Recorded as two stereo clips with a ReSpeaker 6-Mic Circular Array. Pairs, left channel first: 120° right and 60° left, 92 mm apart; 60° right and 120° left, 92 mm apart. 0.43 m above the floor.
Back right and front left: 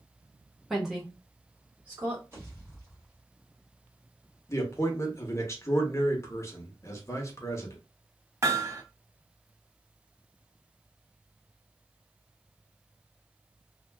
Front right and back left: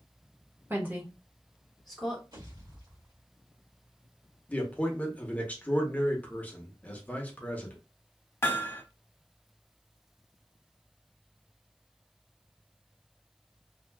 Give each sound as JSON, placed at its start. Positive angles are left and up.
{"t": 0.7, "sound": "a woman speaking", "azimuth_deg": 140, "distance_m": 1.0}
{"t": 2.3, "sound": "a pop", "azimuth_deg": 115, "distance_m": 1.9}
{"t": 4.5, "sound": "a man speaking", "azimuth_deg": -115, "distance_m": 0.8}
{"t": 8.4, "sound": "hammering", "azimuth_deg": 5, "distance_m": 0.7}